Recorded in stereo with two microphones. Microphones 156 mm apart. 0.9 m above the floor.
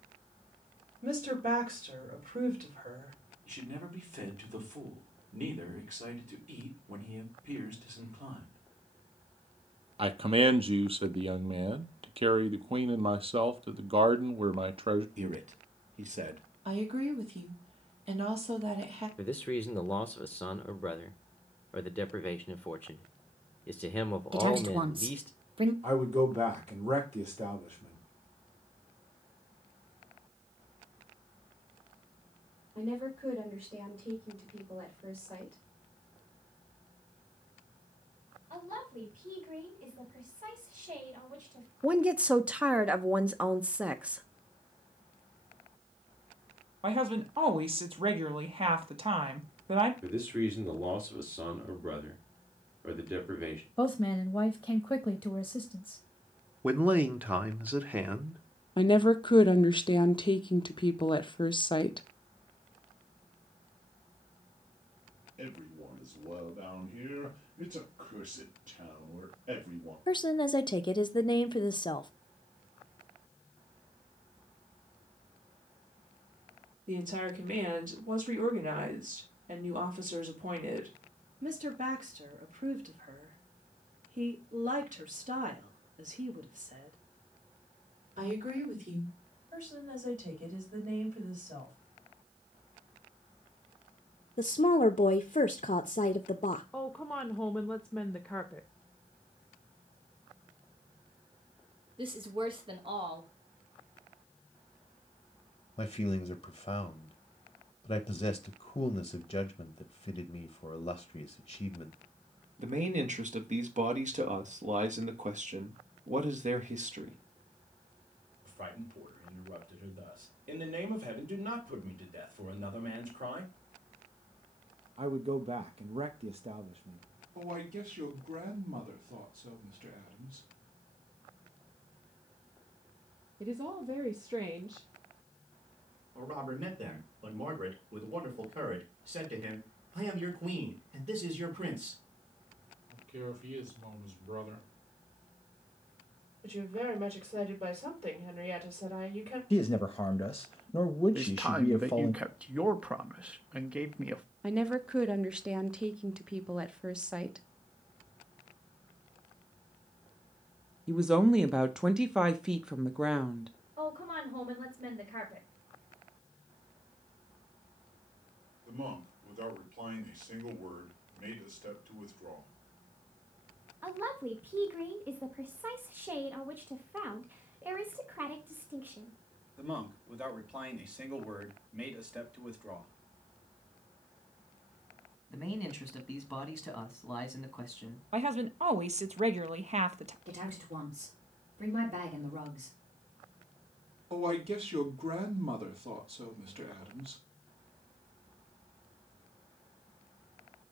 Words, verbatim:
Mister Baxter approved of her. He should never be fed to the full, neither excited to eat when he appears disinclined. I command you, said the young man, to carry the queen and myself to the garden where my treasure... Hear it, he said. I agree with you, and also that it ha... For this reason, the loss of a son or brother, or the deprivation of fortune, is to him of all men once. least... Bring... I would go back and wreck the establishment. I never could understand taking to people at first sight. A lovely pea green is the precise shade on which to... One gets so tired of one's own sex. My husband always sits regularly half the time, but I... For this reason, the loss of a son or brother, or the deprivation... Both man and wife came quickly to her assistance. When laying time is at hand... I never could understand taking to people at first sight. Everyone is well down here. It's a cursed town where everyone... Person, as I take it, is the name for the self. The entire command was reorganized and new officers appointed. Mister Baxter approved of her. He liked her style, as he would have said. I agree with you. Person, as I take it, is the name for the self. The smaller boy first caught sight of the box. Oh, come on home and let's mend the carpet. This is worse than all. My feelings are profound, but I possessed a coolness of judgment that fitted me for illustrious achievement. The main interest of these bodies to us lies in the question, what is their history? A frightened porter interrupted her thus. In the name of heaven, do not put me to death for another man's crime. I would go back and wreck the establishment. Oh, I guess your grandmother thought so, Mister Adams. It is all very strange. A robber met them, when Margaret, with wonderful courage, said to him, I am your queen, and this is your prince. I don't care if he is Mona's brother. But you're very much excited by something, Henrietta, said I. You can't... She has never harmed us, nor would she. It's time that fallen... you kept your promise and gave me a... I never could understand taking to people at first sight. He was only about twenty-five feet from the ground. Oh, come on home and let's mend the carpet. The monk, without replying a single word, made a step to withdraw. A lovely pea green is the precise shade on which to found aristocratic distinction. The monk, without replying a single word, made a step to withdraw. The main interest of these bodies to us lies in the question. My husband always sits regularly half the time. Get out at once. Bring my bag and the rugs. Oh, I guess your grandmother thought so, Mister Adams.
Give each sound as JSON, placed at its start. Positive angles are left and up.
{"t": 1.0, "sound": "a woman speaking", "side_deg": -80, "distance_m": 3.0}
{"t": 3.5, "sound": "a man speaking", "side_deg": -60, "distance_m": 3.5}
{"t": 10.0, "sound": "a man speaking", "side_deg": -40, "distance_m": 0.7}
{"t": 15.2, "sound": "a man speaking", "side_deg": -55, "distance_m": 1.0}
{"t": 16.6, "sound": "a woman speaking", "side_deg": -45, "distance_m": 1.9}
{"t": 19.2, "sound": "a man speaking", "side_deg": 10, "distance_m": 0.7}
{"t": 24.3, "sound": "a woman speaking", "side_deg": -40, "distance_m": 0.9}
{"t": 25.8, "sound": "a man speaking", "side_deg": -55, "distance_m": 3.0}
{"t": 32.8, "sound": "a woman speaking", "side_deg": -45, "distance_m": 3.5}
{"t": 38.5, "sound": "a woman speaking", "side_deg": -65, "distance_m": 4.0}
{"t": 41.8, "sound": "a woman speaking", "side_deg": -10, "distance_m": 0.6}
{"t": 46.8, "sound": "a woman speaking", "side_deg": -40, "distance_m": 1.2}
{"t": 50.0, "sound": "a man speaking", "side_deg": -20, "distance_m": 3.5}
{"t": 53.8, "sound": "a woman speaking", "side_deg": 15, "distance_m": 0.7}
{"t": 56.6, "sound": "a man speaking", "side_deg": -10, "distance_m": 0.7}
{"t": 58.8, "sound": "a woman speaking", "side_deg": 35, "distance_m": 0.6}
{"t": 65.4, "sound": "a man speaking", "side_deg": -65, "distance_m": 1.8}
{"t": 70.1, "sound": "a woman speaking", "side_deg": 30, "distance_m": 0.6}
{"t": 76.9, "sound": "a woman speaking", "side_deg": -65, "distance_m": 2.5}
{"t": 81.4, "sound": "a woman speaking", "side_deg": -60, "distance_m": 1.9}
{"t": 88.2, "sound": "a woman speaking", "side_deg": -65, "distance_m": 3.0}
{"t": 89.5, "sound": "a woman speaking", "side_deg": -65, "distance_m": 4.5}
{"t": 94.4, "sound": "a woman speaking", "side_deg": 55, "distance_m": 0.6}
{"t": 96.7, "sound": "a woman speaking", "side_deg": 5, "distance_m": 0.6}
{"t": 102.0, "sound": "a woman speaking", "side_deg": -35, "distance_m": 1.7}
{"t": 105.8, "sound": "a man speaking", "side_deg": 35, "distance_m": 0.7}
{"t": 112.6, "sound": "a man speaking", "side_deg": -55, "distance_m": 1.2}
{"t": 118.5, "sound": "a man speaking", "side_deg": -70, "distance_m": 2.5}
{"t": 125.0, "sound": "a man speaking", "side_deg": -45, "distance_m": 0.5}
{"t": 127.3, "sound": "a woman speaking", "side_deg": -75, "distance_m": 1.9}
{"t": 133.4, "sound": "a woman speaking", "side_deg": -30, "distance_m": 0.9}
{"t": 136.2, "sound": "a man speaking", "side_deg": -50, "distance_m": 2.5}
{"t": 142.9, "sound": "a man speaking", "side_deg": -65, "distance_m": 3.0}
{"t": 146.4, "sound": "a woman speaking", "side_deg": -50, "distance_m": 3.5}
{"t": 149.5, "sound": "a man speaking", "side_deg": 20, "distance_m": 0.6}
{"t": 151.1, "sound": "a man speaking", "side_deg": -10, "distance_m": 0.8}
{"t": 154.4, "sound": "a woman speaking", "side_deg": -5, "distance_m": 0.6}
{"t": 160.9, "sound": "a woman speaking", "side_deg": -5, "distance_m": 0.5}
{"t": 163.8, "sound": "a woman speaking", "side_deg": -65, "distance_m": 3.5}
{"t": 168.7, "sound": "a man speaking", "side_deg": -70, "distance_m": 4.0}
{"t": 173.8, "sound": "a woman speaking", "side_deg": -15, "distance_m": 1.0}
{"t": 179.6, "sound": "a man speaking", "side_deg": -5, "distance_m": 1.7}
{"t": 185.3, "sound": "a man speaking", "side_deg": -5, "distance_m": 1.3}
{"t": 188.1, "sound": "a woman speaking", "side_deg": -50, "distance_m": 0.6}
{"t": 190.2, "sound": "a woman speaking", "side_deg": -50, "distance_m": 2.5}
{"t": 194.1, "sound": "a woman speaking", "side_deg": -45, "distance_m": 2.0}